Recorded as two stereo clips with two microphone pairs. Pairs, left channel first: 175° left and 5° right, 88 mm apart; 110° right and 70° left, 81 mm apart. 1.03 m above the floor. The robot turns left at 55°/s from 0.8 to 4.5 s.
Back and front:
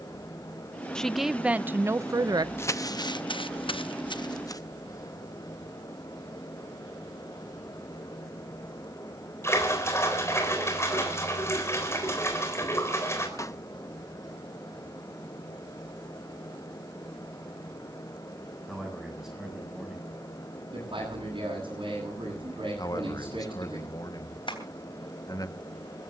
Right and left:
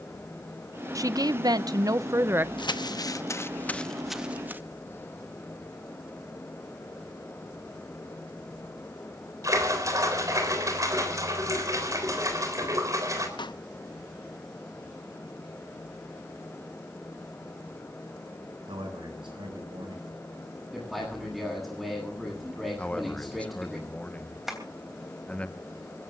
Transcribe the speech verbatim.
She gave vent to no further explanation. five hundred yards away, we're through Drake running straight to the rig. And then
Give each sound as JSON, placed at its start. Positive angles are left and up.
{"t": 0.9, "sound": "a woman speaking", "azimuth_deg": 100, "distance_m": 0.6}
{"t": 2.6, "sound": "crumpling", "azimuth_deg": -125, "distance_m": 0.6}
{"t": 9.4, "sound": "a splash", "azimuth_deg": 115, "distance_m": 3.5}
{"t": 13.4, "sound": "a pop", "azimuth_deg": -130, "distance_m": 0.7}
{"t": 18.7, "sound": "a man speaking", "azimuth_deg": 80, "distance_m": 6.5}
{"t": 20.7, "sound": "a man speaking", "azimuth_deg": -15, "distance_m": 9.0}
{"t": 22.8, "sound": "a man speaking", "azimuth_deg": 180, "distance_m": 1.0}
{"t": 24.5, "sound": "tapping", "azimuth_deg": 155, "distance_m": 3.0}